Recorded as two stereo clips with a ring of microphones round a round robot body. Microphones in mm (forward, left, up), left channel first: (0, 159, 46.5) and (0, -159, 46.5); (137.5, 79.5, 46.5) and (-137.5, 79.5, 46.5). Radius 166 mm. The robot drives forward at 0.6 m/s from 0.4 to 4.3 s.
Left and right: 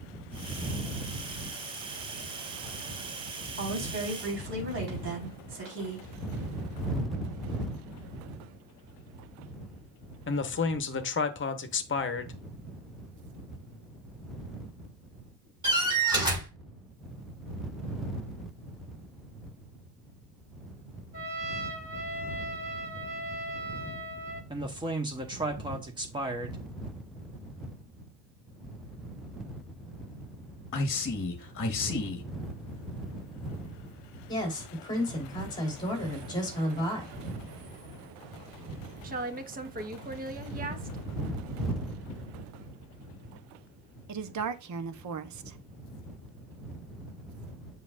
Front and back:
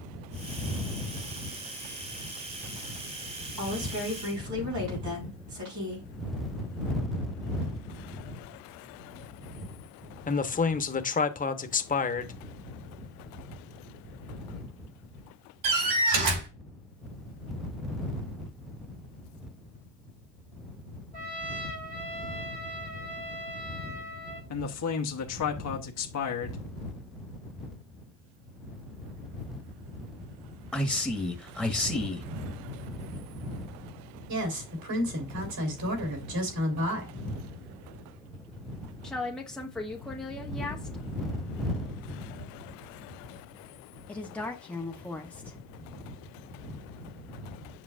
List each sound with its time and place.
3.6 s a woman speaking: 140° right, 3.5 m; by 6.0 s 145° right, 4 m
10.3 s a man speaking: 50° left, 0.9 m
15.6 s a door slam: 165° right, 5.5 m
21.1 s a trumpet: 150° right, 6 m
24.5 s a man speaking: 15° right, 0.9 m
30.7 s a man speaking: 90° left, 1.1 m
34.3 s a woman speaking: 165° left, 3 m
39.0 s a woman speaking: 85° right, 1.0 m
44.1 s a woman speaking: 85° right, 0.8 m